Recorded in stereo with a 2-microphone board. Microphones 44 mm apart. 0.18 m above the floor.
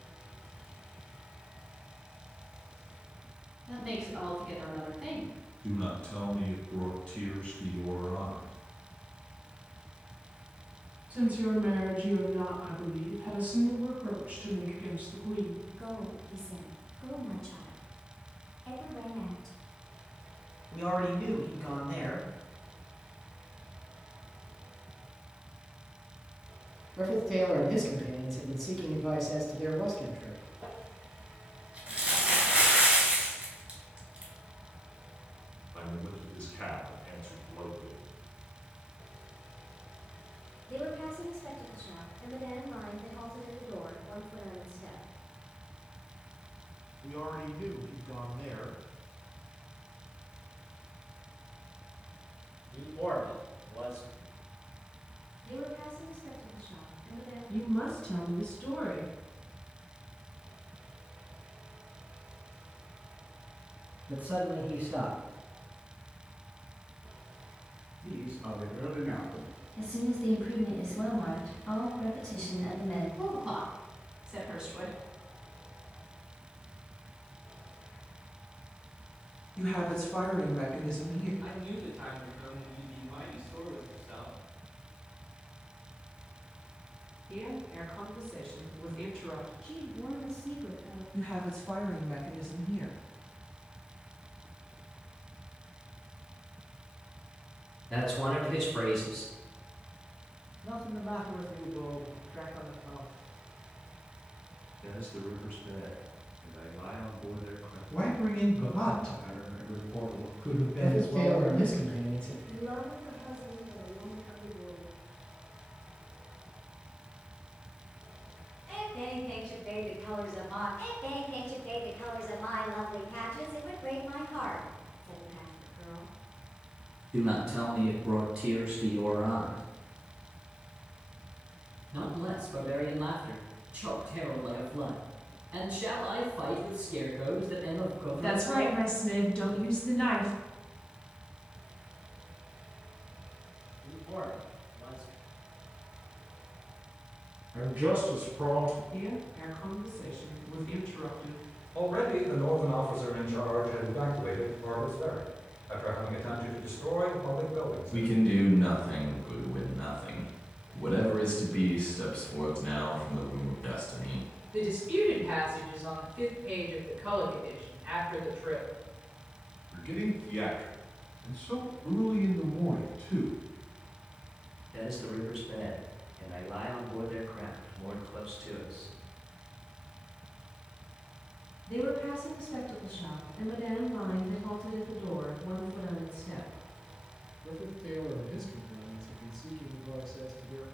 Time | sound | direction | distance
3.7 | a woman speaking | 5° right (ahead or behind) | 1.5 m
5.6 | a man speaking | 30° left (ahead or behind) | 2.0 m
11.1 | a woman speaking | 30° right (ahead or behind) | 1.7 m
15.7 | a woman speaking | 15° left (ahead or behind) | 1.1 m
20.7 | a man speaking | 30° left (ahead or behind) | 1.3 m
27.0 | a man speaking | centre (ahead or behind) | 1.2 m
30.6 | crumpling | 25° right (ahead or behind) | 1.2 m
35.7 | a man speaking | 35° left (ahead or behind) | 1.7 m
40.7 | a woman speaking | 50° left (ahead or behind) | 1.8 m
47.0 | a man speaking | 40° left (ahead or behind) | 1.3 m
52.7 | a man speaking | 55° left (ahead or behind) | 2.0 m
55.4 | a woman speaking | 30° left (ahead or behind) | 1.9 m
57.5 | a woman speaking | 20° left (ahead or behind) | 1.4 m
64.1 | a man speaking | 35° right (ahead or behind) | 1.8 m
68.0 | a man speaking | 25° right (ahead or behind) | 1.7 m
69.8 | a woman speaking | 20° left (ahead or behind) | 1.8 m
73.2 | a woman speaking | 15° right (ahead or behind) | 1.1 m
79.6 | a woman speaking | 20° left (ahead or behind) | 1.5 m
81.4 | a man speaking | 20° right (ahead or behind) | 1.8 m
87.3 | a woman speaking | 15° left (ahead or behind) | 2.0 m
89.6 | a woman speaking | 20° left (ahead or behind) | 1.1 m
91.1 | a woman speaking | 15° left (ahead or behind) | 1.5 m
97.9 | a man speaking | 10° left (ahead or behind) | 1.0 m
100.6 | a man speaking | 15° left (ahead or behind) | 1.1 m
104.8 | a man speaking | 40° left (ahead or behind) | 1.4 m
107.9 | a man speaking | 20° left (ahead or behind) | 1.2 m
110.8 | a man speaking | 30° left (ahead or behind) | 1.4 m
112.5 | a woman speaking | 25° left (ahead or behind) | 1.2 m
118.7 | a woman speaking | centre (ahead or behind) | 1.4 m
120.8 | a woman speaking | 60° left (ahead or behind) | 1.9 m
127.1 | a man speaking | 15° right (ahead or behind) | 1.0 m
131.9 | a man speaking | 25° right (ahead or behind) | 1.6 m
138.2 | a woman speaking | 20° left (ahead or behind) | 1.0 m
143.8 | a man speaking | 15° right (ahead or behind) | 1.4 m
147.5 | a man speaking | 30° right (ahead or behind) | 1.1 m
148.9 | a woman speaking | 25° left (ahead or behind) | 1.2 m
151.8 | a man speaking | 60° left (ahead or behind) | 1.8 m
157.9 | a man speaking | 25° left (ahead or behind) | 1.3 m
164.5 | a woman speaking | 20° right (ahead or behind) | 1.4 m
169.7 | a man speaking | 30° left (ahead or behind) | 1.4 m
174.7 | a man speaking | 5° right (ahead or behind) | 1.6 m
181.7 | a woman speaking | 30° left (ahead or behind) | 1.1 m
187.4 | a man speaking | 5° left (ahead or behind) | 1.0 m